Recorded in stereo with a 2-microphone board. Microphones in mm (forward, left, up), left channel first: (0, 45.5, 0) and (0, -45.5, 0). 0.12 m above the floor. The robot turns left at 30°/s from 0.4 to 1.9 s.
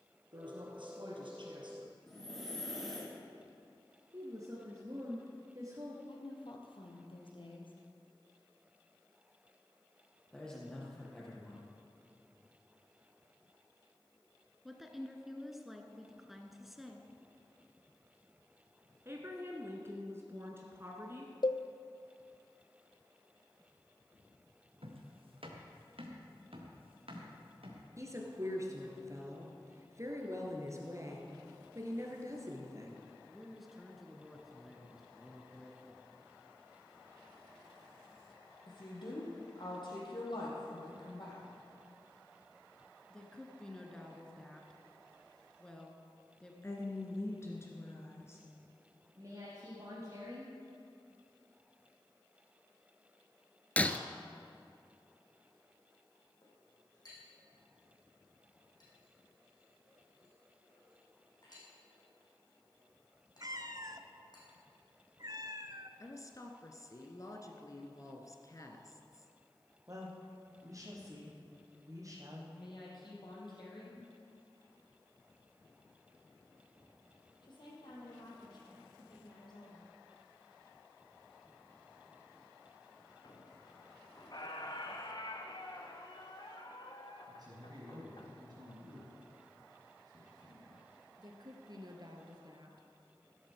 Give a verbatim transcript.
There was not the slightest chance of it. Heedless of his wound, his whole people fought fine in those days. There is enough for everyone. What the interview was like, we declined to say. Abraham Lincoln was born to poverty. He's a queer sort of fellow, very well in his way, but he never does anything. Please turn to the north lane. If you do, I'll take your life when I come back. There could be no doubt of that. Well, there... Agony leaped into her eyes. May I keep on caring? Aristocracy logically involves castes. Well, we shall see. We shall. May I keep on caring? Just like how we have to these matters alone. It's a heavy load. There could be no doubt of that.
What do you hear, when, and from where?
0.3 s a woman speaking: 70° right, 3 m; by 2.0 s 115° right, 3 m
2.1 s breathing: 5° left (ahead or behind), 5 m
4.1 s a woman speaking: 40° right (ahead or behind), 2.5 m
6.1 s a woman speaking: 65° left (ahead or behind), 2.5 m
10.3 s a man speaking: 10° left (ahead or behind), 4.5 m
14.7 s a woman speaking: centre (ahead or behind), 1.4 m
19.1 s a woman speaking: 30° right (ahead or behind), 1.5 m
21.4 s a cowbell: 55° left (ahead or behind), 0.6 m
24.8 s footsteps: 85° right, 2.5 m
28.0 s a woman speaking: 35° right (ahead or behind), 2.5 m
33.3 s a man speaking: centre (ahead or behind), 1.8 m
38.7 s a woman speaking: 55° left (ahead or behind), 4.5 m
43.1 s a woman speaking: 10° left (ahead or behind), 1.7 m
46.6 s a woman speaking: 30° left (ahead or behind), 1.9 m
49.1 s a woman speaking: 35° right (ahead or behind), 4 m
53.8 s breaking glass: 15° left (ahead or behind), 0.7 m
56.4 s a clink: 50° left (ahead or behind), 5 m
63.4 s a cat meowing: 45° right (ahead or behind), 0.7 m
66.0 s a woman speaking: 40° left (ahead or behind), 1.5 m
69.9 s a woman speaking: 40° right (ahead or behind), 4 m
72.5 s a woman speaking: 60° left (ahead or behind), 5 m
77.4 s a woman speaking: 55° left (ahead or behind), 4 m
83.2 s a squeak: 50° left (ahead or behind), 1.9 m
87.3 s a man speaking: 50° right (ahead or behind), 4.5 m
91.2 s a woman speaking: 50° right (ahead or behind), 1.8 m